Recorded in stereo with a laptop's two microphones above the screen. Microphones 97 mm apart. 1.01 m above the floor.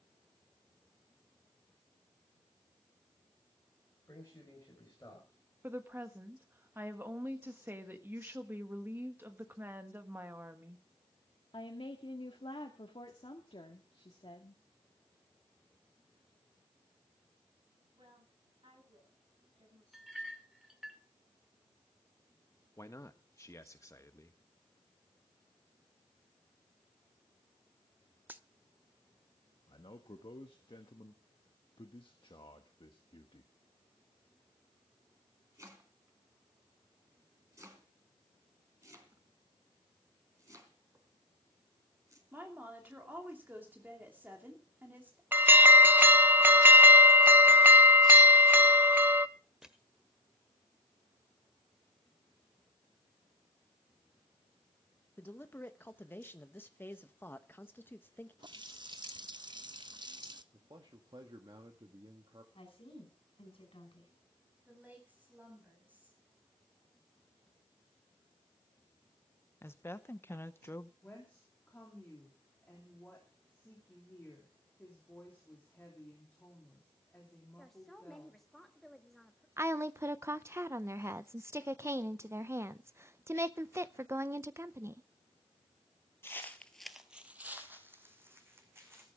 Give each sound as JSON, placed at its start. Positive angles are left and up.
{"t": 4.1, "sound": "a man speaking", "side_deg": 30, "distance_m": 4.5}
{"t": 5.6, "sound": "a woman speaking", "side_deg": -25, "distance_m": 1.3}
{"t": 11.5, "sound": "a woman speaking", "side_deg": 70, "distance_m": 1.7}
{"t": 17.9, "sound": "a woman speaking", "side_deg": -65, "distance_m": 7.5}
{"t": 19.9, "sound": "a clink", "side_deg": -5, "distance_m": 2.0}
{"t": 22.8, "sound": "a man speaking", "side_deg": 30, "distance_m": 1.3}
{"t": 28.3, "sound": "a dropped coin", "side_deg": -20, "distance_m": 0.5}
{"t": 29.7, "sound": "a man speaking", "side_deg": 60, "distance_m": 1.1}
{"t": 35.6, "sound": "chopping", "side_deg": -35, "distance_m": 3.5}
{"t": 42.3, "sound": "a woman speaking", "side_deg": -20, "distance_m": 2.5}
{"t": 45.3, "sound": "an alarm", "side_deg": -20, "distance_m": 0.6}
{"t": 49.6, "sound": "crushing", "side_deg": -5, "distance_m": 1.5}
{"t": 55.2, "sound": "a man speaking", "side_deg": 25, "distance_m": 0.9}
{"t": 58.4, "sound": "a running tap", "side_deg": -50, "distance_m": 0.5}
{"t": 60.5, "sound": "a man speaking", "side_deg": -55, "distance_m": 1.7}
{"t": 62.5, "sound": "a woman speaking", "side_deg": 80, "distance_m": 5.0}
{"t": 64.7, "sound": "a woman speaking", "side_deg": -20, "distance_m": 6.5}
{"t": 69.6, "sound": "a woman speaking", "side_deg": 25, "distance_m": 0.8}
{"t": 71.0, "sound": "a woman speaking", "side_deg": 20, "distance_m": 3.0}
{"t": 77.6, "sound": "a woman speaking", "side_deg": 5, "distance_m": 1.3}
{"t": 79.6, "sound": "a woman speaking", "side_deg": -30, "distance_m": 0.5}
{"t": 86.2, "sound": "footsteps", "side_deg": 25, "distance_m": 1.2}